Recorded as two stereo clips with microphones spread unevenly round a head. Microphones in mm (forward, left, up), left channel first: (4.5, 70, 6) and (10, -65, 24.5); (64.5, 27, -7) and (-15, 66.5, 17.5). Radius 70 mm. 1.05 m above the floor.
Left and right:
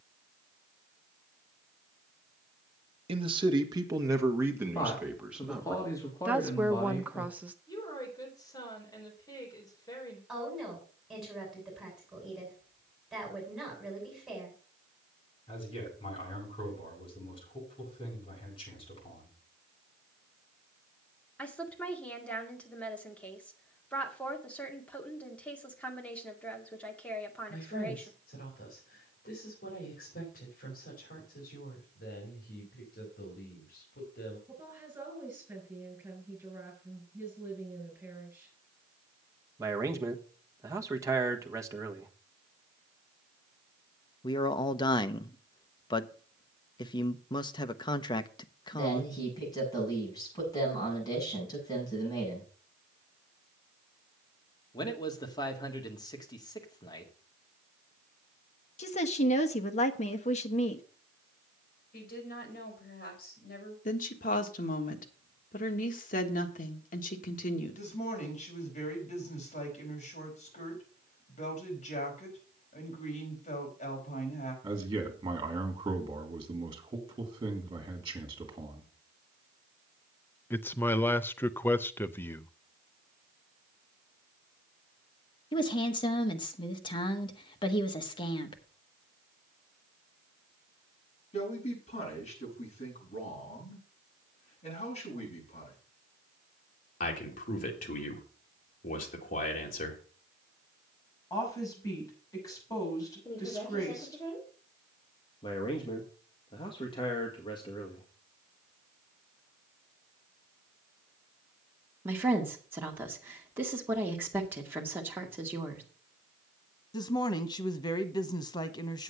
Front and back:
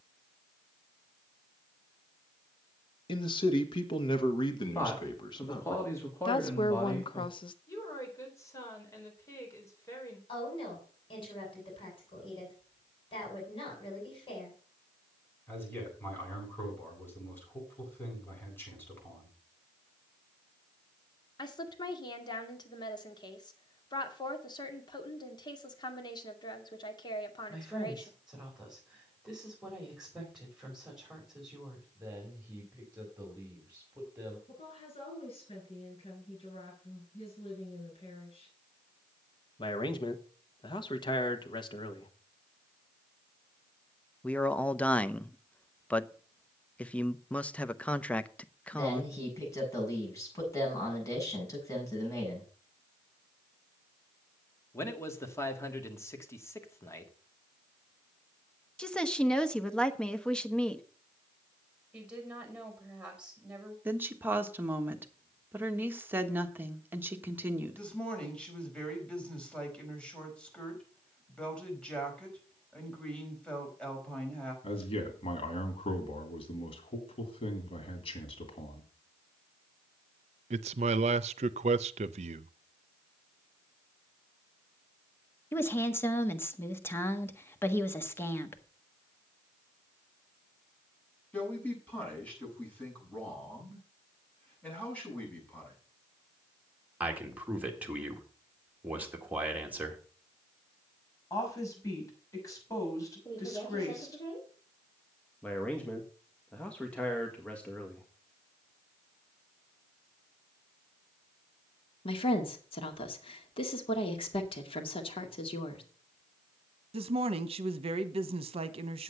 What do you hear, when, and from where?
3.1 s a man speaking: 40° right, 1.3 m; by 5.8 s straight ahead, 2 m
4.8 s a man speaking: 25° left, 2.5 m
6.2 s a woman speaking: 5° right, 0.7 m
7.7 s a woman speaking: 30° left, 4.5 m
10.3 s a woman speaking: straight ahead, 7 m
15.5 s a man speaking: 40° left, 9 m
21.4 s a woman speaking: 10° left, 2 m
27.5 s a woman speaking: 65° left, 5.5 m
31.9 s a man speaking: 85° left, 3 m
34.5 s a woman speaking: 15° right, 6.5 m
39.6 s a man speaking: 15° right, 1.3 m
44.2 s a man speaking: 40° left, 0.7 m
48.7 s a man speaking: 30° left, 7.5 m
54.7 s a man speaking: 30° left, 1.9 m
58.8 s a woman speaking: 50° left, 1.1 m
61.9 s a woman speaking: 75° left, 5.5 m
63.9 s a woman speaking: 80° left, 1.4 m
67.8 s a woman speaking: 55° left, 4.5 m
74.6 s a man speaking: 25° right, 3 m
80.5 s a man speaking: 165° left, 0.5 m
85.5 s a woman speaking: 35° left, 1.3 m
91.3 s a man speaking: 45° left, 7.5 m
97.0 s a man speaking: 75° left, 1.9 m
101.3 s a woman speaking: 25° left, 6 m
103.2 s a woman speaking: 25° left, 3.5 m
105.4 s a man speaking: 40° left, 1.6 m
112.0 s a woman speaking: 10° right, 2.0 m
116.9 s a woman speaking: 140° left, 0.9 m